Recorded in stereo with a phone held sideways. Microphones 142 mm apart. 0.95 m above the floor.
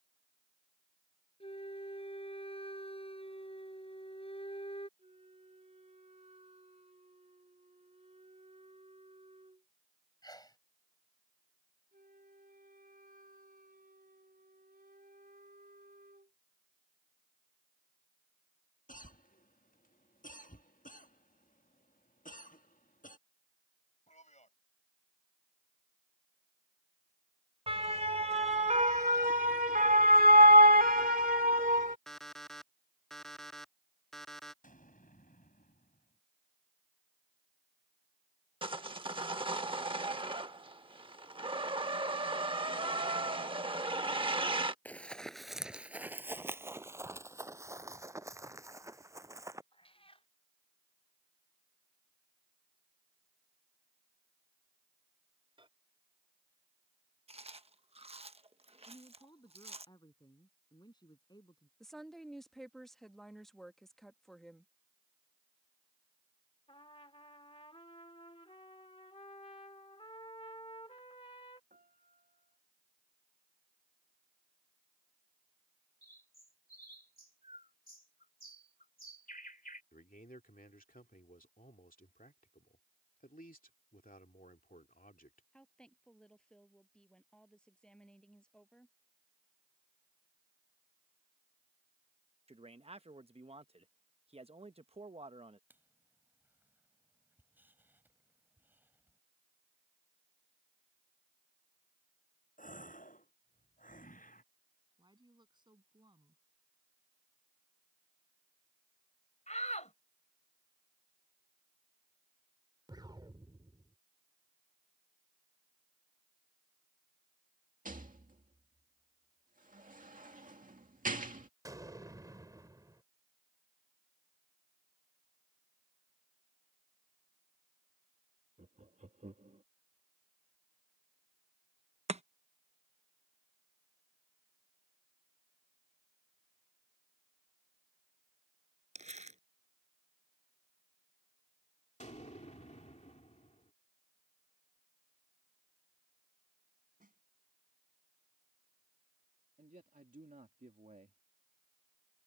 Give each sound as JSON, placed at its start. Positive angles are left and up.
{"t": 1.4, "sound": "a flute", "side_deg": 40}
{"t": 5.0, "sound": "a flute", "side_deg": -50}
{"t": 10.2, "sound": "a sneeze", "side_deg": 30}
{"t": 11.9, "sound": "a flute", "side_deg": -80}
{"t": 18.9, "sound": "a cough", "side_deg": 65}
{"t": 24.1, "sound": "a man speaking", "side_deg": 55}
{"t": 27.7, "sound": "a siren", "side_deg": -40}
{"t": 32.1, "sound": "an alarm clock", "side_deg": 5}
{"t": 34.6, "sound": "an explosion", "side_deg": 65}
{"t": 38.6, "sound": "sawing", "side_deg": -35}
{"t": 44.9, "sound": "running footsteps", "side_deg": 10}
{"t": 49.7, "sound": "a cat meowing", "side_deg": 40}
{"t": 55.6, "sound": "a microwave", "side_deg": -35}
{"t": 57.3, "sound": "chewing", "side_deg": -45}
{"t": 58.9, "sound": "a woman speaking", "side_deg": 30}
{"t": 61.8, "sound": "a woman speaking", "side_deg": 0}
{"t": 66.7, "sound": "a trumpet", "side_deg": 40}
{"t": 71.7, "sound": "a piano", "side_deg": -75}
{"t": 76.0, "sound": "a bird", "side_deg": 80}
{"t": 79.9, "sound": "a man speaking", "side_deg": 75}
{"t": 85.5, "sound": "a woman speaking", "side_deg": 5}
{"t": 92.5, "sound": "a man speaking", "side_deg": -45}
{"t": 95.7, "sound": "writing", "side_deg": -15}
{"t": 102.6, "sound": "a gasp", "side_deg": 65}
{"t": 105.0, "sound": "a woman speaking", "side_deg": -30}
{"t": 109.5, "sound": "a shout", "side_deg": 55}
{"t": 112.9, "sound": "an explosion", "side_deg": -30}
{"t": 117.8, "sound": "a rattle", "side_deg": -65}
{"t": 121.7, "sound": "an explosion", "side_deg": -25}
{"t": 128.6, "sound": "laughter", "side_deg": -55}
{"t": 132.1, "sound": "chopping", "side_deg": -50}
{"t": 138.9, "sound": "crumpling", "side_deg": -50}
{"t": 142.0, "sound": "an explosion", "side_deg": 50}
{"t": 147.0, "sound": "a snare drum", "side_deg": -75}
{"t": 149.6, "sound": "a man speaking", "side_deg": -65}